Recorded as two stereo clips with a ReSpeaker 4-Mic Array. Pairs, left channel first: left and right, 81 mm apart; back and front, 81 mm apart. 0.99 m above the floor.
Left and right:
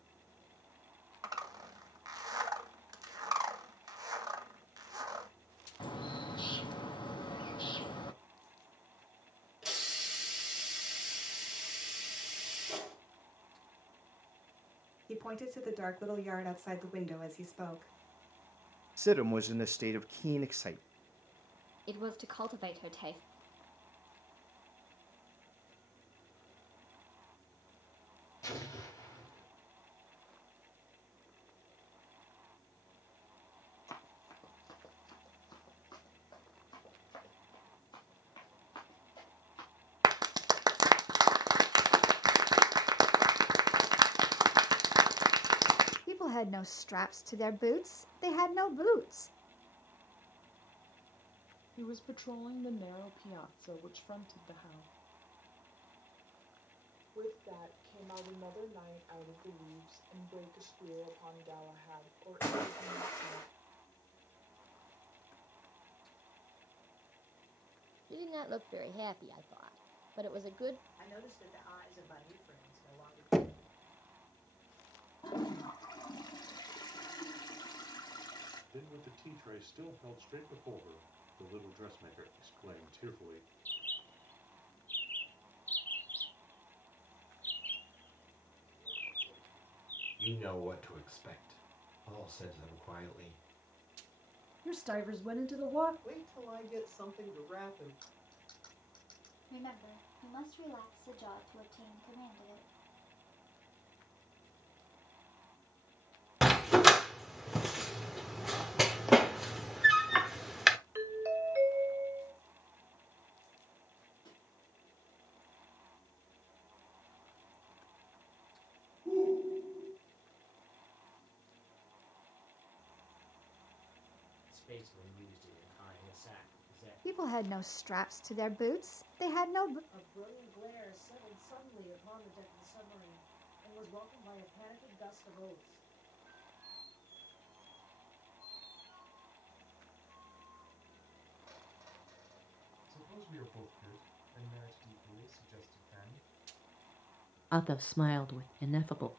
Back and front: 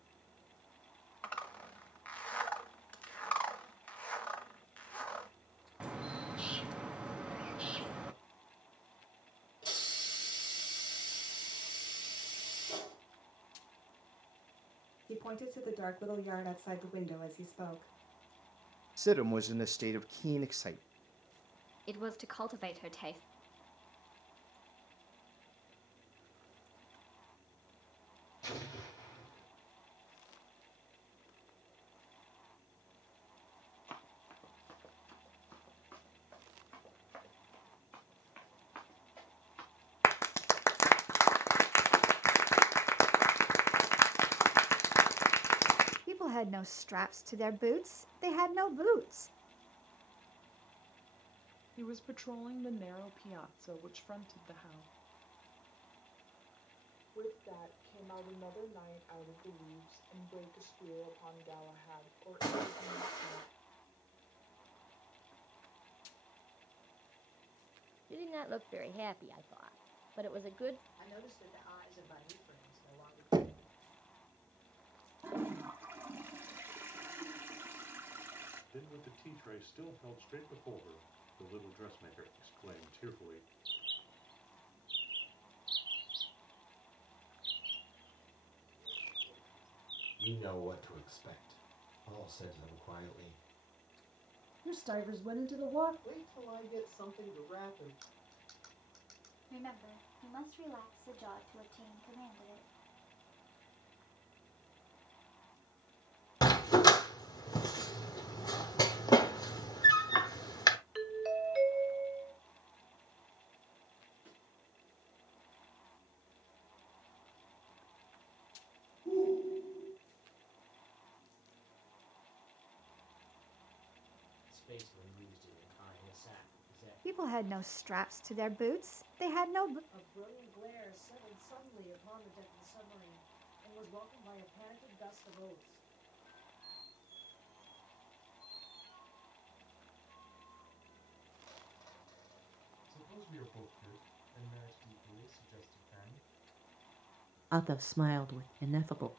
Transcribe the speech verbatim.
He pointed to the dark little yard outside the window as he spoke. Sidham was in a state of keen excitement. It was to cultivate her taste. People had no straps to their boots. They had no boots. He was patrolling the narrow piazza which fronted the house. With that came out another night out of the leaves and break a spear upon Galahad, or anything else. You did not look very happy, I thought, but it was a good... I noticed that the eyes of my new friends no longer... Then with the tea tray still held straight before her, the little dressmaker exclaimed tearfully, "You know what to expect," Paul said to them quietly. Your stivers went into the water. Wait till I get something to wrap it. Remember, you must relax the jaw to obtain command of it. Spacemen used it in carrying a sack. People had no straps to their boots. They had no... Bo a brilliant glare settled suddenly upon the deck of the submarine and was welcomed by a panicky gust of oaths. Suppose we are both good and merit equally, suggested Fanny. Arthur smiled with ineffable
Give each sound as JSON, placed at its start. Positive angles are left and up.
{"t": 1.2, "sound": "a zipper", "azimuth_deg": -110, "distance_m": 1.1}
{"t": 5.8, "sound": "a bird", "azimuth_deg": 75, "distance_m": 0.7}
{"t": 9.6, "sound": "a hiss", "azimuth_deg": -175, "distance_m": 3.5}
{"t": 15.1, "sound": "a woman speaking", "azimuth_deg": 180, "distance_m": 2.5}
{"t": 19.0, "sound": "a man speaking", "azimuth_deg": -40, "distance_m": 0.6}
{"t": 21.9, "sound": "a woman speaking", "azimuth_deg": -95, "distance_m": 1.2}
{"t": 28.4, "sound": "an explosion", "azimuth_deg": 135, "distance_m": 7.0}
{"t": 33.9, "sound": "running footsteps", "azimuth_deg": 120, "distance_m": 1.5}
{"t": 40.0, "sound": "a clap", "azimuth_deg": -125, "distance_m": 0.5}
{"t": 46.1, "sound": "a woman speaking", "azimuth_deg": 50, "distance_m": 0.6}
{"t": 51.8, "sound": "a woman speaking", "azimuth_deg": 100, "distance_m": 1.3}
{"t": 57.1, "sound": "a woman speaking", "azimuth_deg": -120, "distance_m": 2.5}
{"t": 62.4, "sound": "a splash", "azimuth_deg": 150, "distance_m": 5.5}
{"t": 68.1, "sound": "a woman speaking", "azimuth_deg": -65, "distance_m": 0.5}
{"t": 71.0, "sound": "a man speaking", "azimuth_deg": 150, "distance_m": 4.0}
{"t": 73.3, "sound": "knocking", "azimuth_deg": -5, "distance_m": 1.0}
{"t": 75.2, "sound": "a toilet flushing", "azimuth_deg": 65, "distance_m": 1.0}
{"t": 78.7, "sound": "a man speaking", "azimuth_deg": -110, "distance_m": 2.5}
{"t": 83.7, "sound": "a bird", "azimuth_deg": 25, "distance_m": 0.7}
{"t": 90.2, "sound": "a man speaking", "azimuth_deg": 165, "distance_m": 3.5}
{"t": 94.7, "sound": "a woman speaking", "azimuth_deg": -15, "distance_m": 1.4}
{"t": 96.0, "sound": "a woman speaking", "azimuth_deg": 170, "distance_m": 4.0}
{"t": 98.0, "sound": "cutlery clinking", "azimuth_deg": 95, "distance_m": 5.0}
{"t": 99.5, "sound": "a woman speaking", "azimuth_deg": 110, "distance_m": 6.0}
{"t": 106.4, "sound": "a dog barking", "azimuth_deg": -175, "distance_m": 0.8}
{"t": 111.0, "sound": "a doorbell", "azimuth_deg": -80, "distance_m": 0.9}
{"t": 114.2, "sound": "a snare drum", "azimuth_deg": 110, "distance_m": 6.5}
{"t": 119.0, "sound": "a shout", "azimuth_deg": -160, "distance_m": 2.0}
{"t": 124.5, "sound": "a man speaking", "azimuth_deg": 155, "distance_m": 3.0}
{"t": 127.0, "sound": "a woman speaking", "azimuth_deg": 55, "distance_m": 0.6}
{"t": 129.9, "sound": "a woman speaking", "azimuth_deg": 135, "distance_m": 5.5}
{"t": 136.3, "sound": "a squeak", "azimuth_deg": -140, "distance_m": 4.0}
{"t": 142.9, "sound": "a man speaking", "azimuth_deg": -140, "distance_m": 4.5}
{"t": 147.5, "sound": "a woman speaking", "azimuth_deg": 35, "distance_m": 0.5}